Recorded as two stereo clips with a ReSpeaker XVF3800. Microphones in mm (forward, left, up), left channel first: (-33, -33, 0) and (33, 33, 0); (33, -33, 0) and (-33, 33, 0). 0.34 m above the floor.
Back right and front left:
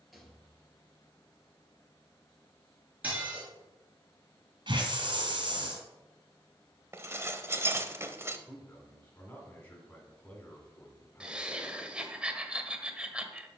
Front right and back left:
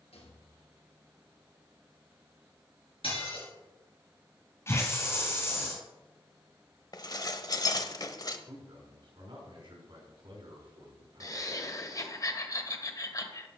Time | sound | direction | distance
0.1 | a rattle | 45° right | 2 m
3.0 | dishes clattering | 30° right | 4 m
4.7 | a hiss | 15° left | 2.5 m
6.9 | dishes clattering | 10° right | 0.8 m
8.5 | a man speaking | 155° left | 3 m
11.2 | laughter | 30° right | 1.2 m